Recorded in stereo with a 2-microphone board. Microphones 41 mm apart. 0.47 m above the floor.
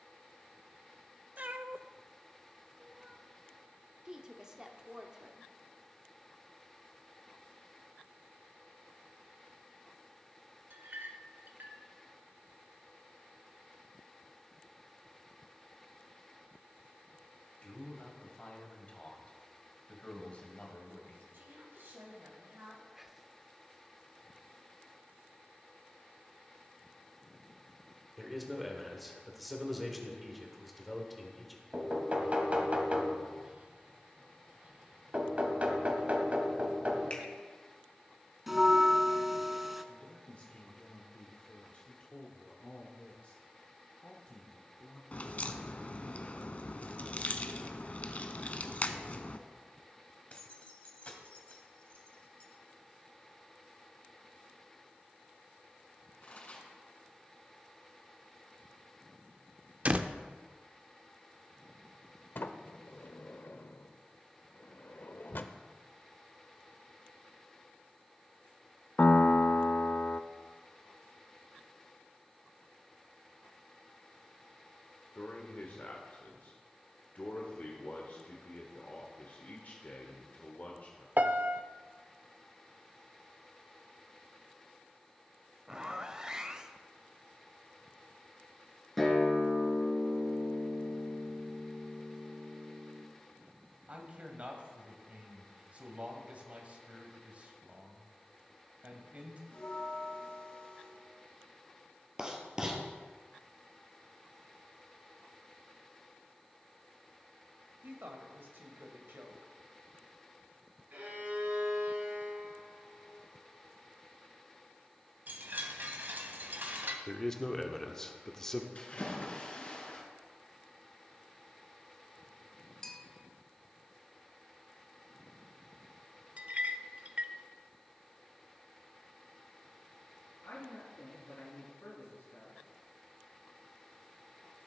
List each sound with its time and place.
1.4 s a cat meowing: 50° right (ahead or behind), 0.8 m; by 3.2 s 20° right (ahead or behind), 1.3 m
4.0 s a woman speaking: 20° right (ahead or behind), 1.0 m
10.7 s a clink: 60° right (ahead or behind), 1.0 m
17.6 s a man speaking: 35° left (ahead or behind), 2.5 m
21.3 s a woman speaking: 70° right (ahead or behind), 3.5 m
22.9 s whispering: 5° right (ahead or behind), 0.9 m
28.2 s a man speaking: centre (ahead or behind), 1.9 m
31.7 s knocking: 40° right (ahead or behind), 1.6 m
37.1 s a finger snap: 30° left (ahead or behind), 2.5 m
38.5 s a bell: 5° right (ahead or behind), 0.6 m
39.9 s a man speaking: 35° left (ahead or behind), 1.2 m
45.1 s a crack: 40° left (ahead or behind), 0.8 m
50.3 s keys jangling: 35° left (ahead or behind), 2.0 m
56.2 s a pop: 45° left (ahead or behind), 5.5 m
59.9 s a door slam: 40° right (ahead or behind), 0.6 m
62.4 s a sliding door: 60° left (ahead or behind), 0.7 m
69.0 s a piano: 50° left (ahead or behind), 0.5 m
75.2 s a man speaking: 45° left (ahead or behind), 1.3 m
81.2 s a piano: 55° right (ahead or behind), 0.5 m
85.7 s a zipper: 20° right (ahead or behind), 0.7 m
89.0 s a guitar: 5° left (ahead or behind), 2 m
93.9 s a man speaking: 35° right (ahead or behind), 2 m
99.5 s a bell: 35° left (ahead or behind), 4.5 m
102.2 s writing: 20° right (ahead or behind), 2 m
107.8 s a woman speaking: 65° right (ahead or behind), 1.8 m
110.9 s a violin: 65° right (ahead or behind), 5.5 m
115.3 s a chime: 55° right (ahead or behind), 1.1 m
117.1 s a man speaking: 15° left (ahead or behind), 1.0 m
118.8 s a splash: 30° left (ahead or behind), 5.5 m
122.8 s a bell: 15° left (ahead or behind), 0.9 m
126.4 s a clink: 40° right (ahead or behind), 0.6 m
130.4 s a man speaking: 70° left (ahead or behind), 4.5 m